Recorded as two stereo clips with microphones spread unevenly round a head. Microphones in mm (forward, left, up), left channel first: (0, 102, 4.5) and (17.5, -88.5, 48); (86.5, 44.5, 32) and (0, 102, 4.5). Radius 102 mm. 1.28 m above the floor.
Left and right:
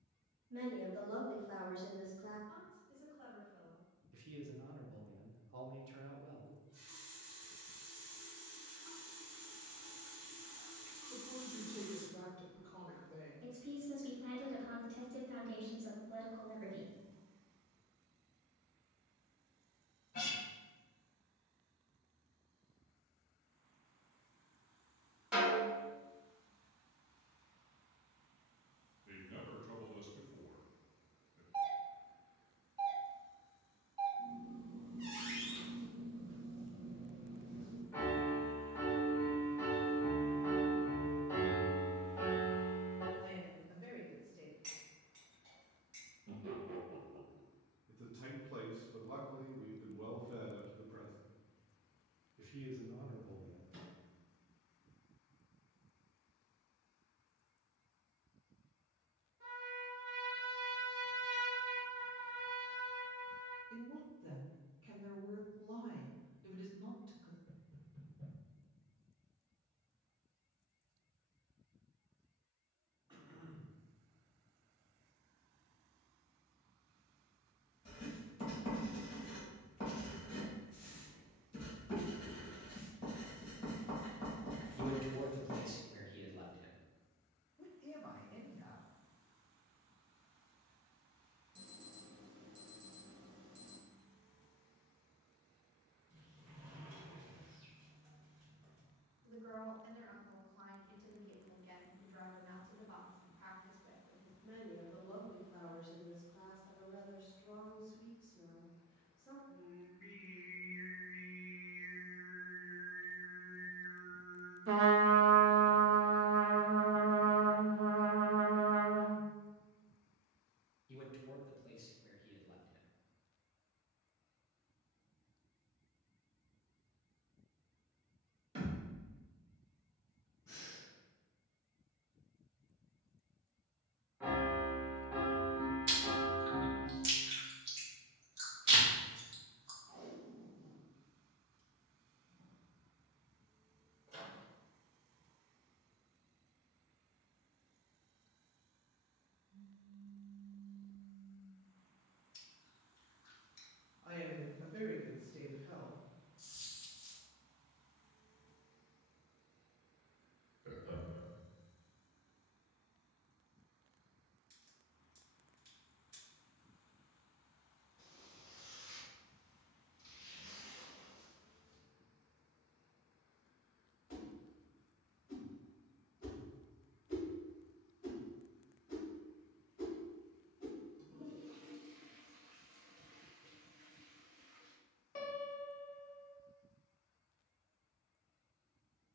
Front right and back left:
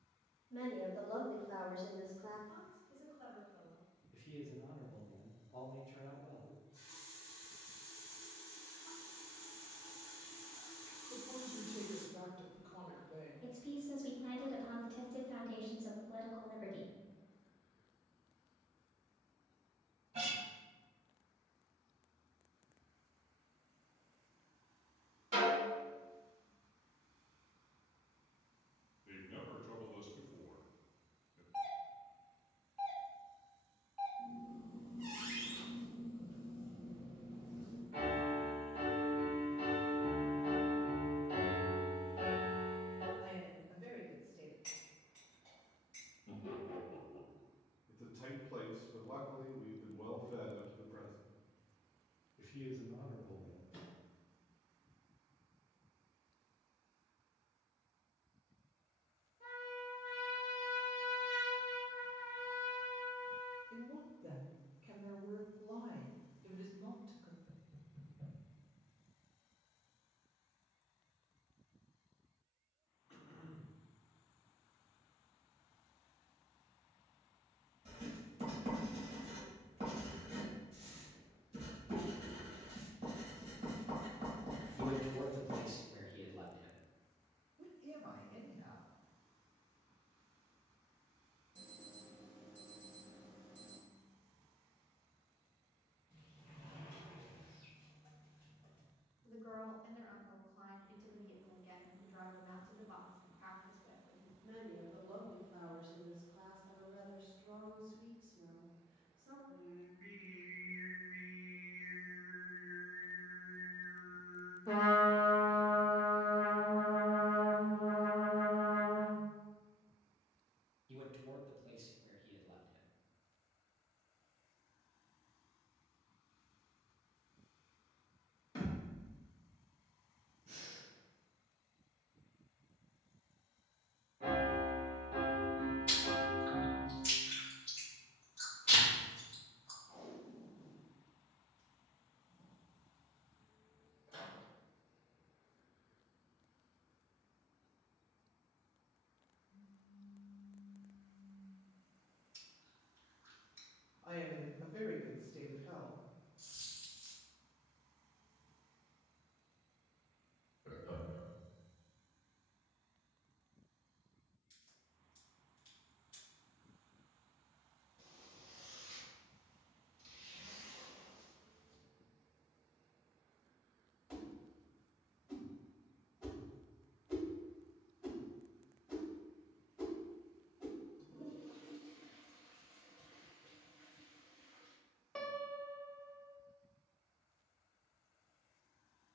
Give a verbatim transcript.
Many of the lovely flowers in this class. Hans is a clever fellow. If he is an honorable man, all may turn out well. Suppose you take us back to Peconic Bay. Its peace must be planted upon the tested foundations of political liberty. They've never troubled us before. In a very good state of... It's a tight place, but luckily we've been well fed up to the present. If he is an honorable man... In what, then, can their worth lie, if it is not to... He went toward the place where he had left him. What am I, anyhow? The girl and their uncle climbed into the vehicle again to drive them out to the box and pack the sweat with him. Many of the lovely flowers in this class have a rather strong, sweet smell. Some... He went toward the place where he had left him. I am in a very good state of health.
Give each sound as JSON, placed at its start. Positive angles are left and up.
{"t": 0.5, "sound": "a woman speaking", "azimuth_deg": -100, "distance_m": 1.7}
{"t": 2.5, "sound": "a woman speaking", "azimuth_deg": -150, "distance_m": 1.9}
{"t": 4.1, "sound": "a man speaking", "azimuth_deg": -80, "distance_m": 0.6}
{"t": 6.5, "sound": "a running tap", "azimuth_deg": -100, "distance_m": 1.1}
{"t": 11.0, "sound": "a woman speaking", "azimuth_deg": -165, "distance_m": 1.6}
{"t": 13.4, "sound": "a woman speaking", "azimuth_deg": -125, "distance_m": 2.0}
{"t": 20.1, "sound": "a guitar", "azimuth_deg": 145, "distance_m": 1.1}
{"t": 25.3, "sound": "a snare drum", "azimuth_deg": -170, "distance_m": 1.7}
{"t": 29.1, "sound": "a man speaking", "azimuth_deg": -40, "distance_m": 0.9}
{"t": 31.5, "sound": "a doorbell", "azimuth_deg": -155, "distance_m": 0.7}
{"t": 34.2, "sound": "a squeak", "azimuth_deg": -75, "distance_m": 2.0}
{"t": 37.9, "sound": "a piano", "azimuth_deg": 180, "distance_m": 0.6}
{"t": 43.2, "sound": "a woman speaking", "azimuth_deg": -160, "distance_m": 1.5}
{"t": 44.6, "sound": "cutlery clinking", "azimuth_deg": -95, "distance_m": 1.2}
{"t": 46.3, "sound": "laughter", "azimuth_deg": -40, "distance_m": 0.8}
{"t": 47.9, "sound": "a man speaking", "azimuth_deg": -120, "distance_m": 0.8}
{"t": 52.4, "sound": "a man speaking", "azimuth_deg": -70, "distance_m": 0.9}
{"t": 53.7, "sound": "a microwave", "azimuth_deg": -65, "distance_m": 1.3}
{"t": 59.4, "sound": "a trumpet", "azimuth_deg": -105, "distance_m": 1.5}
{"t": 63.7, "sound": "a woman speaking", "azimuth_deg": -150, "distance_m": 1.3}
{"t": 67.5, "sound": "knocking", "azimuth_deg": -135, "distance_m": 1.9}
{"t": 73.1, "sound": "throat clearing", "azimuth_deg": -15, "distance_m": 0.8}
{"t": 77.8, "sound": "writing", "azimuth_deg": 165, "distance_m": 1.4}
{"t": 84.8, "sound": "a man speaking", "azimuth_deg": -135, "distance_m": 0.9}
{"t": 87.6, "sound": "a man speaking", "azimuth_deg": 180, "distance_m": 0.9}
{"t": 91.5, "sound": "an alarm", "azimuth_deg": -125, "distance_m": 0.6}
{"t": 96.1, "sound": "a sliding door", "azimuth_deg": -140, "distance_m": 1.6}
{"t": 99.2, "sound": "a woman speaking", "azimuth_deg": -75, "distance_m": 1.4}
{"t": 104.4, "sound": "a woman speaking", "azimuth_deg": 180, "distance_m": 0.8}
{"t": 109.5, "sound": "singing", "azimuth_deg": 160, "distance_m": 1.4}
{"t": 114.7, "sound": "a trumpet", "azimuth_deg": -110, "distance_m": 0.6}
{"t": 120.9, "sound": "a man speaking", "azimuth_deg": 135, "distance_m": 0.9}
{"t": 128.6, "sound": "a thud", "azimuth_deg": -45, "distance_m": 0.9}
{"t": 130.5, "sound": "breathing", "azimuth_deg": 170, "distance_m": 0.8}
{"t": 134.2, "sound": "a piano", "azimuth_deg": -165, "distance_m": 0.7}
{"t": 135.9, "sound": "chewing", "azimuth_deg": -125, "distance_m": 1.0}
{"t": 139.9, "sound": "tape being pulled", "azimuth_deg": -50, "distance_m": 1.1}
{"t": 144.1, "sound": "a microwave", "azimuth_deg": -145, "distance_m": 1.9}
{"t": 149.5, "sound": "a pop", "azimuth_deg": -25, "distance_m": 0.6}
{"t": 152.3, "sound": "chewing", "azimuth_deg": 70, "distance_m": 0.8}
{"t": 154.0, "sound": "a woman speaking", "azimuth_deg": -135, "distance_m": 1.0}
{"t": 156.4, "sound": "a dropped coin", "azimuth_deg": 55, "distance_m": 1.2}
{"t": 160.7, "sound": "laughter", "azimuth_deg": -60, "distance_m": 0.9}
{"t": 164.5, "sound": "a crack", "azimuth_deg": -70, "distance_m": 1.9}
{"t": 168.0, "sound": "a zipper", "azimuth_deg": 175, "distance_m": 1.4}
{"t": 174.1, "sound": "a whoosh", "azimuth_deg": 45, "distance_m": 1.0}
{"t": 181.0, "sound": "a toilet flushing", "azimuth_deg": -85, "distance_m": 0.7}
{"t": 185.2, "sound": "a piano", "azimuth_deg": 55, "distance_m": 0.5}